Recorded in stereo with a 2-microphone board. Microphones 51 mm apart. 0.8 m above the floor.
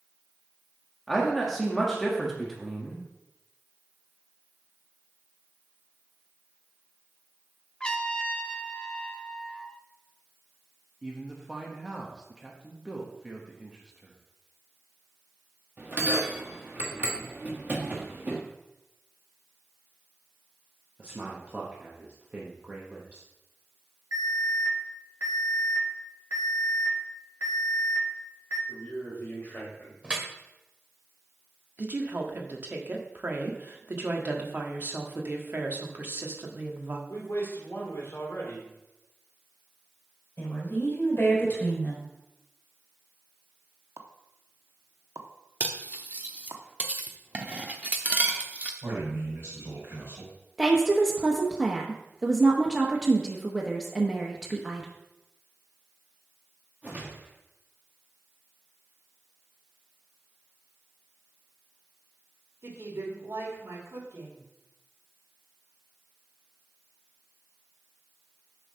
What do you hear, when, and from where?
1.1 s a man speaking: 5° left (ahead or behind), 1.5 m
7.8 s a trumpet: 20° left (ahead or behind), 0.5 m
11.0 s a man speaking: 15° right (ahead or behind), 1.1 m
15.8 s a bell: 40° right (ahead or behind), 1.2 m
21.0 s a man speaking: 30° right (ahead or behind), 1.2 m
24.1 s an alarm: 65° right (ahead or behind), 3.5 m
28.7 s a man speaking: 40° left (ahead or behind), 3.5 m
30.0 s dripping: 20° right (ahead or behind), 1.2 m
31.8 s a woman speaking: 45° right (ahead or behind), 1.2 m
37.1 s a man speaking: 60° left (ahead or behind), 3 m
40.4 s a woman speaking: 50° left (ahead or behind), 3.5 m
44.0 s a pop: 70° right (ahead or behind), 0.8 m
45.6 s cutlery clinking: 30° right (ahead or behind), 0.8 m
48.8 s a man speaking: 65° right (ahead or behind), 4 m
50.6 s a woman speaking: 15° right (ahead or behind), 0.9 m
56.8 s a whoosh: 30° right (ahead or behind), 1.8 m
62.6 s a woman speaking: 70° right (ahead or behind), 3 m